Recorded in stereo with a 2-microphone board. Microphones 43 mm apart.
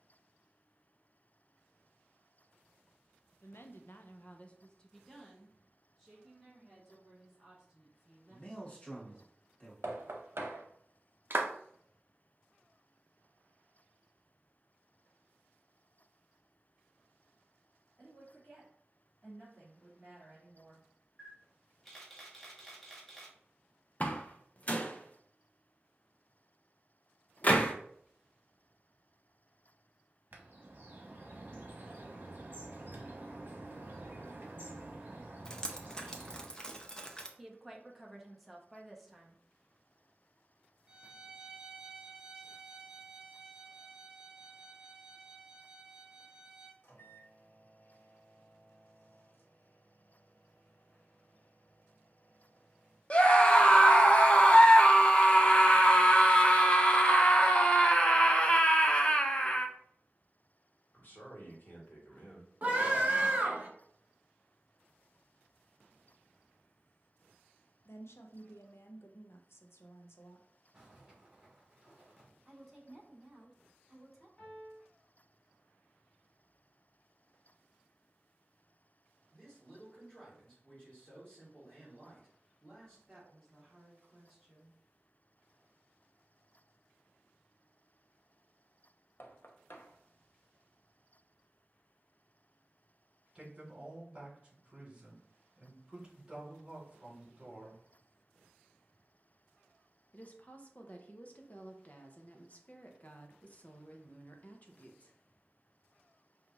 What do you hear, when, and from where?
3.3 s a woman speaking: 70° left (ahead or behind), 0.6 m; by 9.3 s 15° right (ahead or behind), 3 m
8.3 s a man speaking: 35° left (ahead or behind), 1.6 m
9.8 s knocking: 80° right, 0.8 m
11.3 s a clap: 60° right (ahead or behind), 0.6 m
18.0 s a woman speaking: 15° left (ahead or behind), 2 m
21.2 s a camera shutter: 5° left (ahead or behind), 1.3 m
24.0 s a door slam: 35° left (ahead or behind), 0.7 m
30.3 s a bird: 50° right (ahead or behind), 1.1 m
35.5 s dripping: 20° left (ahead or behind), 0.6 m
37.4 s a woman speaking: 5° right (ahead or behind), 0.8 m
40.9 s a violin: 20° right (ahead or behind), 0.7 m
46.8 s a microwave: 75° left (ahead or behind), 1.3 m
53.1 s a scream: 25° left (ahead or behind), 0.7 m
60.9 s a man speaking: 55° left (ahead or behind), 1.7 m
62.6 s a scream: 40° right (ahead or behind), 1.6 m
67.8 s a woman speaking: 80° left, 0.8 m
70.7 s a zipper: 20° right (ahead or behind), 3 m
72.5 s a woman speaking: 5° right (ahead or behind), 2 m
74.4 s a piano: 20° left (ahead or behind), 2 m
79.3 s a man speaking: 25° left (ahead or behind), 2.5 m
83.1 s a woman speaking: 5° right (ahead or behind), 2 m
89.2 s knocking: 65° left (ahead or behind), 0.6 m
93.3 s a man speaking: 25° right (ahead or behind), 3 m
100.1 s a woman speaking: 35° left (ahead or behind), 0.8 m